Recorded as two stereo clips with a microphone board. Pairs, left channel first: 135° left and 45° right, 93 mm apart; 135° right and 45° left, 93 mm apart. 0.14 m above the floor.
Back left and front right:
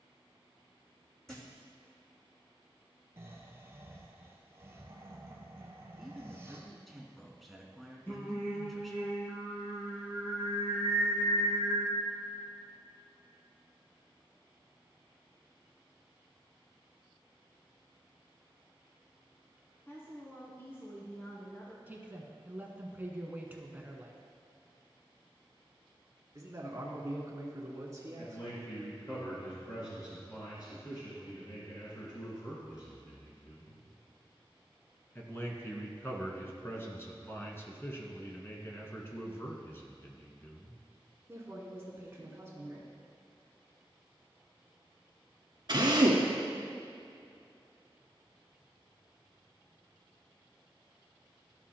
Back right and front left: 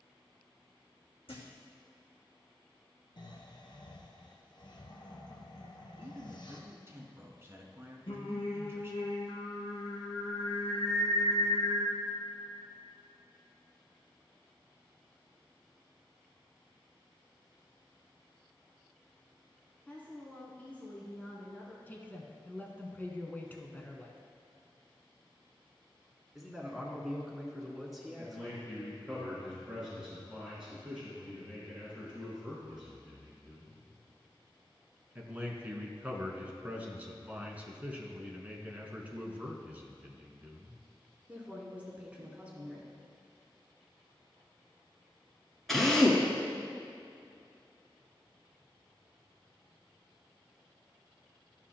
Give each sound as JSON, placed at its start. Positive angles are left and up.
{"t": 1.3, "sound": "a thud", "azimuth_deg": -140, "distance_m": 2.5}
{"t": 3.2, "sound": "snoring", "azimuth_deg": -105, "distance_m": 1.1}
{"t": 6.0, "sound": "a man speaking", "azimuth_deg": 45, "distance_m": 1.3}
{"t": 8.1, "sound": "singing", "azimuth_deg": -155, "distance_m": 2.5}
{"t": 19.9, "sound": "a woman speaking", "azimuth_deg": 170, "distance_m": 1.2}
{"t": 21.9, "sound": "a man speaking", "azimuth_deg": -90, "distance_m": 1.1}
{"t": 26.4, "sound": "a man speaking", "azimuth_deg": -40, "distance_m": 1.7}
{"t": 28.2, "sound": "a man speaking", "azimuth_deg": 125, "distance_m": 2.0}
{"t": 35.1, "sound": "a man speaking", "azimuth_deg": 100, "distance_m": 1.2}
{"t": 41.3, "sound": "a woman speaking", "azimuth_deg": -15, "distance_m": 1.5}
{"t": 45.7, "sound": "a drill", "azimuth_deg": -50, "distance_m": 1.4}